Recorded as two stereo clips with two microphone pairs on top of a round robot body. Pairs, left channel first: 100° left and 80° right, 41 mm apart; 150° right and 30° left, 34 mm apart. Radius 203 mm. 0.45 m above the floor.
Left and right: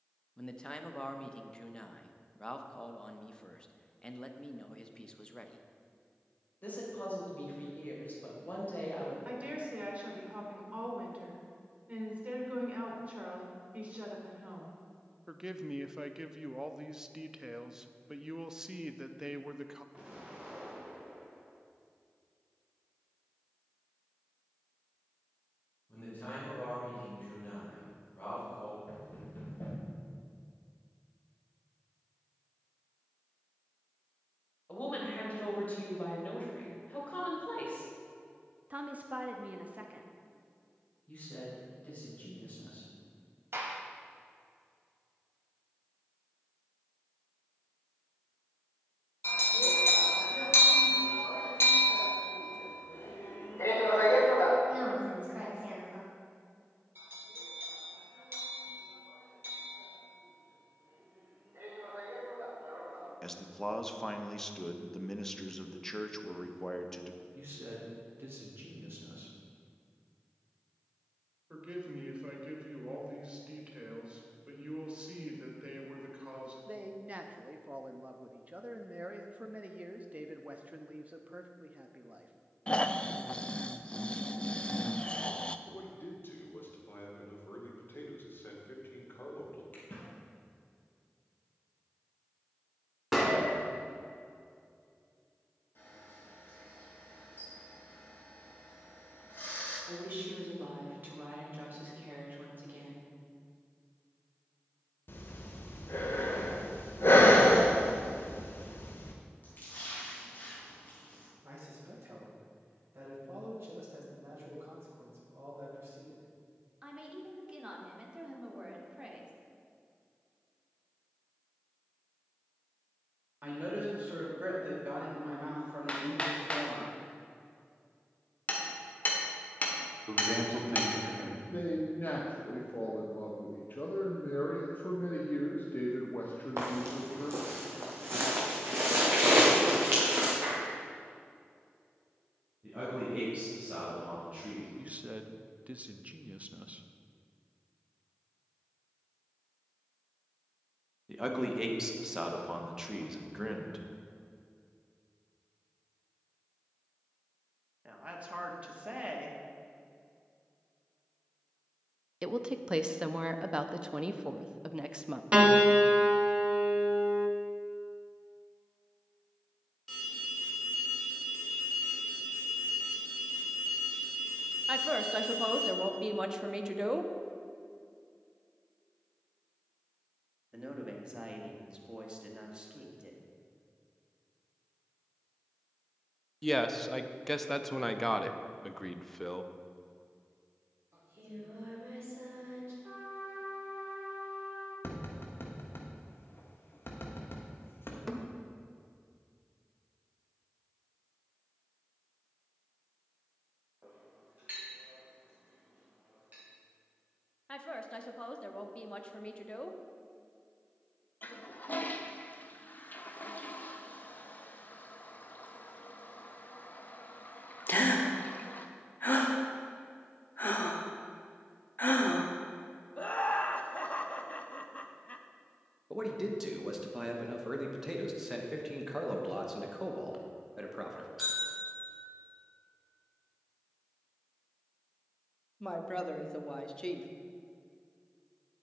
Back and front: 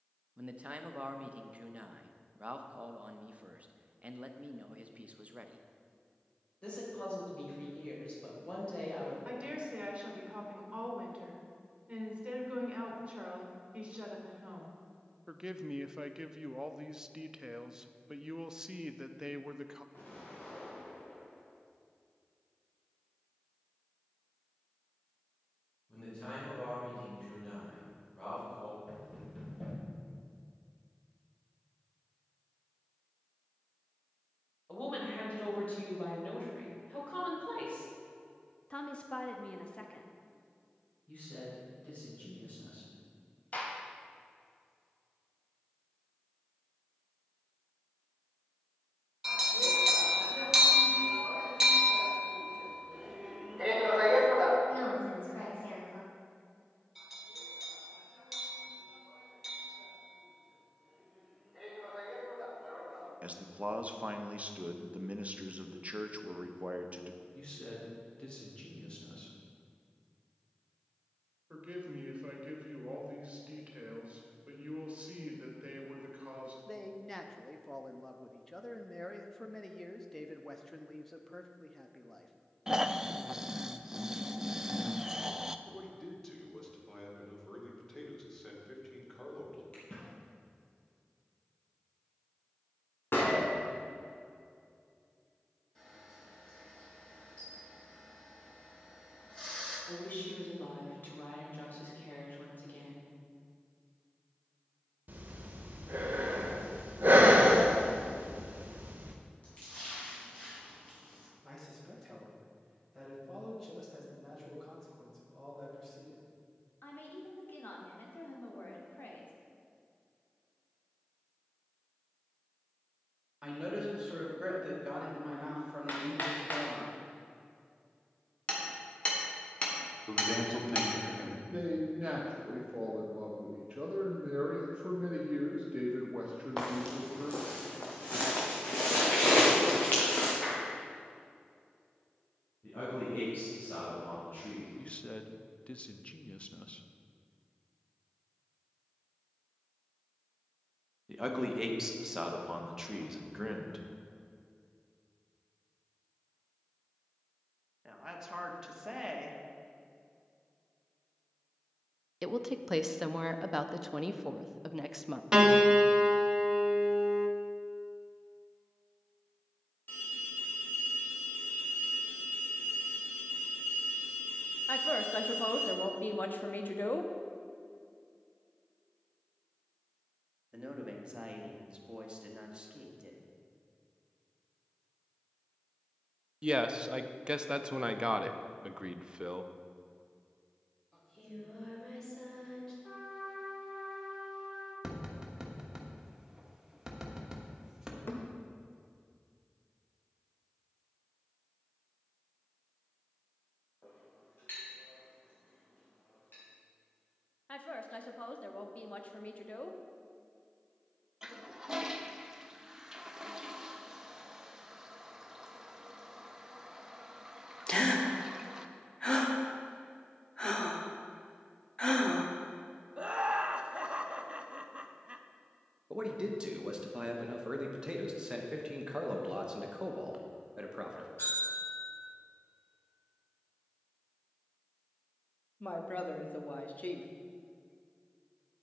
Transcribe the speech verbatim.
When the time of our meeting drew nigh, Ralph called on me first, and let me know his piece was ready. This had puzzled me for years, but one day I would I dare say I shall be coughing all winter, and instead of going out with Charlie, be shut up at home. Forgive me if I give you all these details, but you will see that they were the co- When the time of our meeting drew nigh, Ralph called. A woman handed over to you by a notary. How commonplace. Tommy spotted me in a second. You said disingenuousness. Este no está abierto, ¿verdad? No, sir, it's cracked Santa Claus. As the clause finally stood, the ministers of the church were required to. De- you said disingenuousness. Forgive me if I give you all these details, but you will see that they were the cause. They naturally fall in love with each other and marry, and for many years, David Westron leads a perfectly happy life. What he did do was to buy up enough early potatoes to send fifteen carloads. I wish she was alive to ride in Joss's carriage once again. I suspect, however, that it followed just as the natural consequence of all that preceded. I may even look in on him and throw him a word of praise. I noticed a sort of grit that got into my mouth from the English grammar. The damsel thanked him, and they naturally fall in love with each other and marry, and for many years David Westron leads a perfect. The ugly apes sat upon the tree. You said disingenuousness. The ugly apes sat upon the trees and grinned. Now, that's hard to say. It will take place somewhere about the twenty-fourth of next month. At first, I suppose there won't be much for me to do. The note of anxiety in his voice did not escape Tim. Yes, I guess that's when I got it, agreed Phil. You are my sunshine. At first, I suppose there won't be much for me to do. But what he did do was to buy up enough early potatoes to send fifteen carload lots into Cobalt at a profit. My brother is a wise chief.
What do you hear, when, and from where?
0.4 s a man speaking: 40° left, 1.0 m
6.6 s a woman speaking: 150° left, 3 m
9.2 s a woman speaking: 30° right, 2.5 m
15.3 s a man speaking: 15° right, 0.8 m
19.9 s an explosion: 140° right, 3 m
25.9 s a man speaking: 145° left, 3.5 m
28.9 s knocking: 135° left, 3 m
34.7 s a woman speaking: 155° left, 2.5 m
38.7 s a woman speaking: 105° right, 1.0 m
41.1 s a man speaking: 160° left, 3 m
43.5 s a gunshot: 105° right, 1.2 m
49.2 s a bell: 105° left, 1.4 m
54.7 s a woman speaking: 135° right, 3.5 m
57.0 s a bell: 55° right, 1.8 m
63.2 s a man speaking: 25° left, 1.0 m
67.3 s a man speaking: 90° right, 2.5 m
71.5 s a man speaking: 20° right, 2 m
76.7 s a man speaking: 70° right, 0.9 m
82.7 s snoring: 70° left, 0.7 m
85.7 s a man speaking: 130° left, 1.8 m
89.7 s a splash: 150° left, 2.5 m
93.1 s a gunshot: 165° right, 2 m
95.8 s a camera shutter: 140° left, 3.5 m
99.9 s a woman speaking: 120° right, 3 m
105.1 s breathing: 65° left, 0.6 m
109.4 s a splash: 150° left, 3 m
111.4 s a man speaking: 70° right, 3.5 m
116.8 s a woman speaking: 140° right, 1.9 m
123.4 s a man speaking: 40° right, 3 m
125.9 s hammering: 165° left, 0.7 m
128.5 s hammering: 150° left, 1.9 m
130.1 s a man speaking: 75° right, 1.9 m
131.5 s a man speaking: 90° left, 1.2 m
136.6 s footsteps: 80° right, 0.8 m; by 140.3 s 115° right, 2.5 m
140.4 s a clap: 65° right, 2.5 m
142.6 s a man speaking: 135° right, 4 m
144.8 s a man speaking: 110° right, 0.8 m
151.1 s a man speaking: 20° right, 1.4 m
157.8 s a woman speaking: 35° right, 1.6 m
162.2 s a woman speaking: 35° right, 0.8 m
165.3 s a piano: 30° right, 1.5 m
169.9 s an alarm: 175° right, 3 m
174.7 s a woman speaking: 150° right, 1.0 m
180.5 s a man speaking: 20° right, 1.6 m
186.4 s a man speaking: 25° left, 0.8 m
190.9 s singing: 75° right, 2.5 m
192.8 s a trumpet: 70° right, 2.5 m
194.8 s tapping: 100° left, 1.4 m
198.1 s a thud: 170° right, 0.9 m
203.8 s a clink: 125° right, 3.5 m
207.5 s a woman speaking: 160° left, 1.0 m
211.2 s a toilet flushing: 90° left, 0.9 m
217.7 s a gasp: 140° left, 1.0 m
223.0 s laughter: 65° left, 1.0 m
225.9 s a man speaking: 5° right, 1.2 m
231.2 s a bell: 160° right, 4 m
235.6 s a woman speaking: 170° left, 1.0 m